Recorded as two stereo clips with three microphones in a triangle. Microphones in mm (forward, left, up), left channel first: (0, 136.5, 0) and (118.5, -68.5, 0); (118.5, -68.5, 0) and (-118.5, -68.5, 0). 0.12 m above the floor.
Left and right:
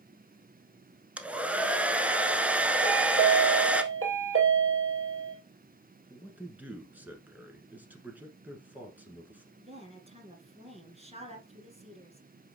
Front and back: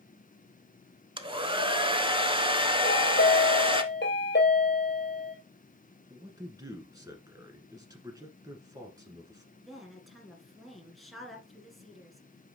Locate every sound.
1.2 s a hair dryer: 135° right, 0.6 m
2.8 s a chime: 40° right, 2 m
6.1 s a man speaking: 130° right, 1.5 m
9.6 s a woman speaking: 90° right, 1.7 m